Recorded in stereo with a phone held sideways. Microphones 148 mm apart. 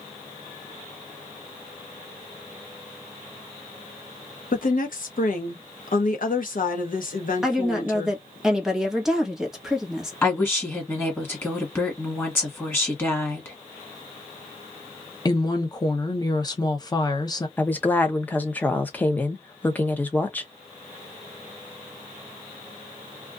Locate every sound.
4.5 s a woman speaking: 65° left (ahead or behind), 0.9 m
7.4 s a woman speaking: 5° right (ahead or behind), 1.0 m
10.2 s a woman speaking: 15° left (ahead or behind), 1.5 m
15.2 s a woman speaking: 25° left (ahead or behind), 0.7 m
17.6 s a woman speaking: 10° left (ahead or behind), 0.6 m